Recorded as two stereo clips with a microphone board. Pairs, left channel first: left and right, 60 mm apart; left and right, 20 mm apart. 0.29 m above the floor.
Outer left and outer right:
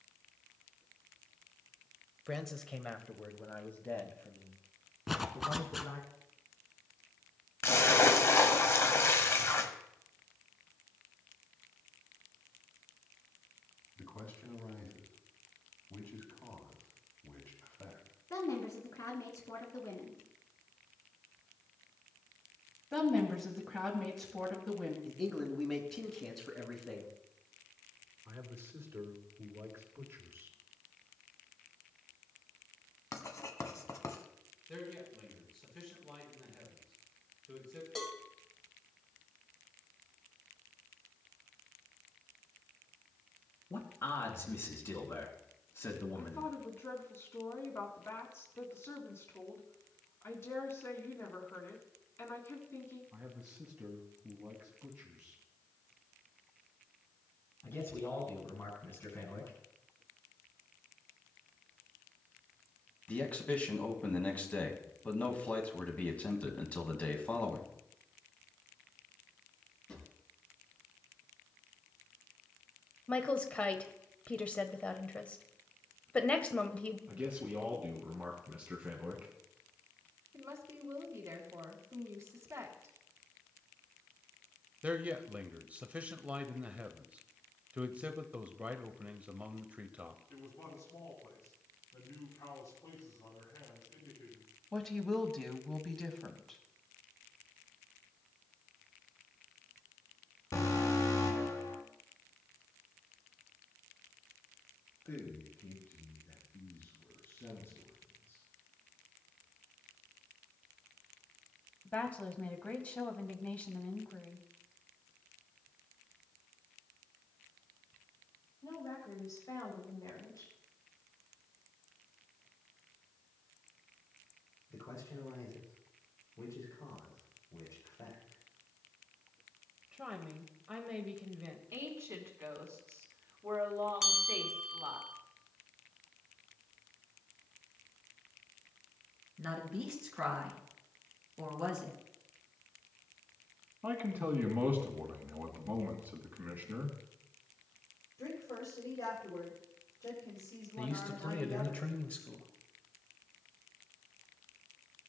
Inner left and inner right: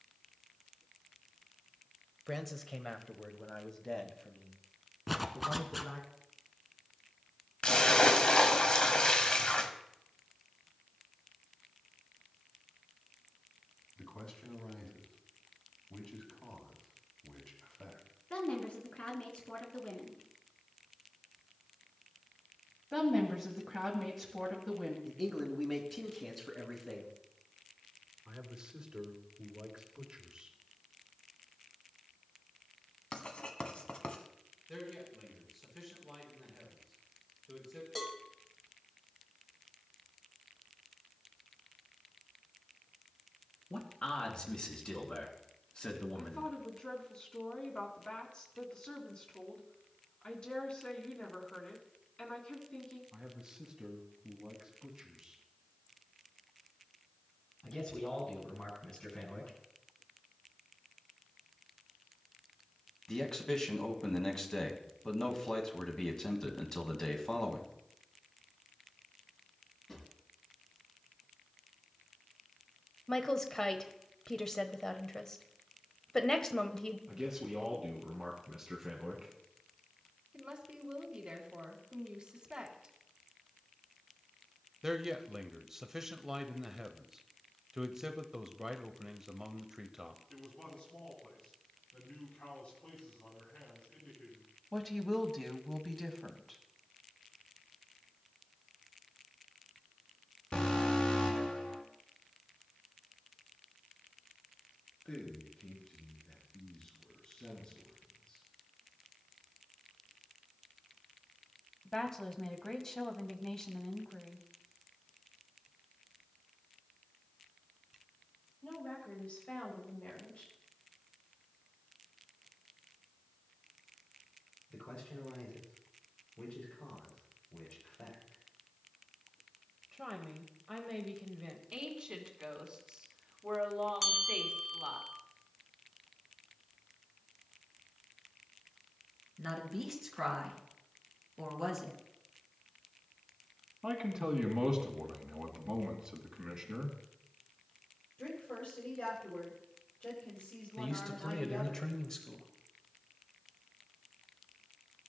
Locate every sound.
2.3 s a man speaking: centre (ahead or behind), 1.0 m; by 6.1 s 45° left (ahead or behind), 2.5 m
5.1 s a zipper: 5° right (ahead or behind), 0.8 m
7.6 s a splash: 50° left (ahead or behind), 1.2 m
14.0 s a man speaking: 30° left (ahead or behind), 3 m
18.3 s a woman speaking: 70° left (ahead or behind), 3.5 m
22.9 s a woman speaking: 5° left (ahead or behind), 2 m
25.1 s a man speaking: 5° left (ahead or behind), 3 m
28.2 s a man speaking: 40° right (ahead or behind), 3.5 m
33.1 s writing: 65° left (ahead or behind), 1.5 m
34.7 s a man speaking: 5° left (ahead or behind), 7 m
38.0 s a cowbell: 5° left (ahead or behind), 2 m
43.7 s a man speaking: 45° left (ahead or behind), 3.5 m
46.1 s a woman speaking: 45° left (ahead or behind), 3.5 m
53.1 s a man speaking: 20° right (ahead or behind), 2.5 m
57.6 s a man speaking: 40° left (ahead or behind), 8.5 m
63.1 s a man speaking: 25° left (ahead or behind), 2 m
69.9 s a drawer: 15° left (ahead or behind), 6 m
73.1 s a woman speaking: 20° left (ahead or behind), 1.2 m
77.1 s a man speaking: 25° right (ahead or behind), 2.5 m
80.3 s a woman speaking: 55° right (ahead or behind), 2.5 m
84.8 s a man speaking: 25° right (ahead or behind), 0.9 m
90.3 s a man speaking: 65° left (ahead or behind), 9 m
94.7 s a woman speaking: 5° left (ahead or behind), 1.9 m
100.5 s an alarm: 65° left (ahead or behind), 4 m
105.0 s a man speaking: 45° left (ahead or behind), 3.5 m
111.8 s a woman speaking: 25° left (ahead or behind), 1.6 m
118.6 s a woman speaking: 80° left, 7 m
124.7 s a man speaking: 65° left (ahead or behind), 6.5 m
129.9 s a woman speaking: 15° right (ahead or behind), 1.5 m
131.7 s a woman speaking: 50° right (ahead or behind), 3 m
134.0 s a bell: 10° right (ahead or behind), 1.7 m
139.4 s a woman speaking: 15° right (ahead or behind), 3 m
143.8 s a man speaking: 30° right (ahead or behind), 3 m
148.2 s a woman speaking: 80° left, 7.5 m
150.8 s a man speaking: 25° left (ahead or behind), 1.4 m